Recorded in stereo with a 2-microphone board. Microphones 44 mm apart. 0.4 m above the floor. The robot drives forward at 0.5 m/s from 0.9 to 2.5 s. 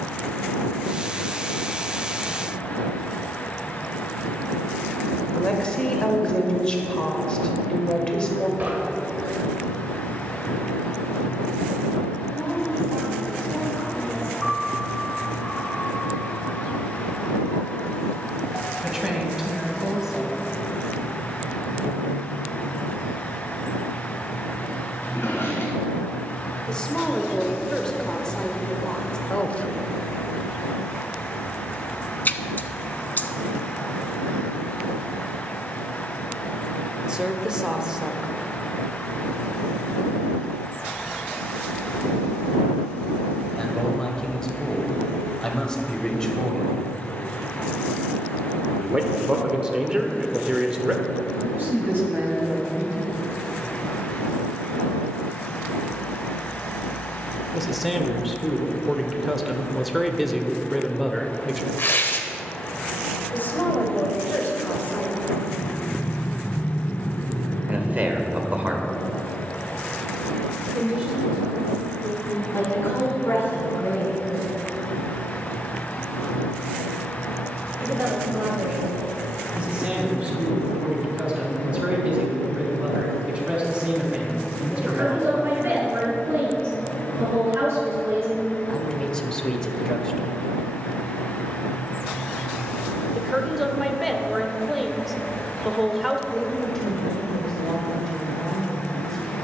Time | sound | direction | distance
5.3 | a woman speaking | 20° left (ahead or behind) | 1.8 m
8.6 | knocking | 40° right (ahead or behind) | 1.6 m
12.3 | a woman speaking | 25° left (ahead or behind) | 3.5 m
14.4 | a piano | 5° left (ahead or behind) | 4 m
18.8 | a woman speaking | 10° right (ahead or behind) | 2.5 m
25.0 | a drawer | 65° left (ahead or behind) | 3 m
26.7 | a woman speaking | 20° left (ahead or behind) | 1.5 m
29.3 | a man speaking | 30° left (ahead or behind) | 1.0 m
32.2 | a splash | 45° left (ahead or behind) | 0.7 m
37.1 | a woman speaking | 20° right (ahead or behind) | 0.8 m
43.5 | a man speaking | 15° left (ahead or behind) | 1.9 m
48.8 | a man speaking | 20° right (ahead or behind) | 1.1 m
51.4 | a man speaking | 50° right (ahead or behind) | 3.5 m
57.5 | a man speaking | 5° right (ahead or behind) | 1.0 m
61.8 | tearing paper | 55° left (ahead or behind) | 1.1 m
63.3 | a woman speaking | 45° left (ahead or behind) | 1.8 m
65.4 | breathing | 75° left (ahead or behind) | 5 m
67.7 | a man speaking | 40° right (ahead or behind) | 1.4 m
70.7 | a woman speaking | 25° right (ahead or behind) | 1.4 m
72.5 | a woman speaking | 65° left (ahead or behind) | 4 m
77.8 | a woman speaking | 60° right (ahead or behind) | 1.5 m
79.5 | a man speaking | 35° right (ahead or behind) | 4.5 m
84.8 | a woman speaking | 70° right (ahead or behind) | 4.5 m
88.7 | a man speaking | 15° left (ahead or behind) | 1.2 m
93.2 | a woman speaking | centre (ahead or behind) | 1.0 m
96.3 | a woman speaking | 10° left (ahead or behind) | 1.8 m